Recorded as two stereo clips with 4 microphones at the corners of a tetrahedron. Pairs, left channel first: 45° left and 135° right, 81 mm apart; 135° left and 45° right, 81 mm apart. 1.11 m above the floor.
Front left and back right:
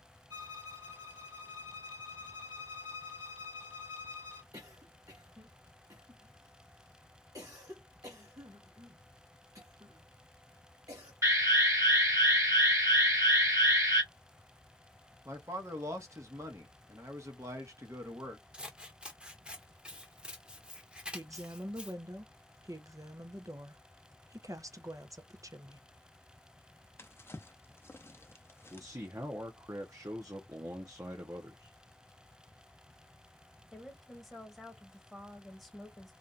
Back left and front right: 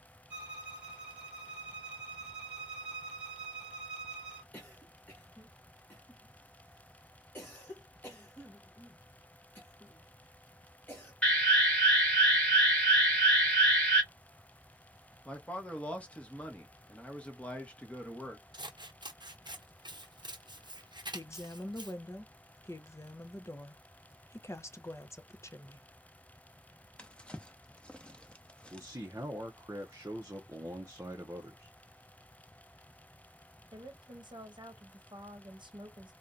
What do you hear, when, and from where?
0.3 s a violin: 120° right, 1.3 m
4.5 s a cough: 170° right, 1.0 m
11.2 s an alarm: 155° right, 1.6 m
15.2 s a man speaking: 160° right, 0.9 m
18.5 s scissors: 60° right, 0.6 m
21.1 s a woman speaking: straight behind, 0.5 m
27.0 s a drawer: 65° left, 0.5 m
28.7 s a man speaking: 90° right, 0.5 m
33.7 s a woman speaking: 45° right, 0.7 m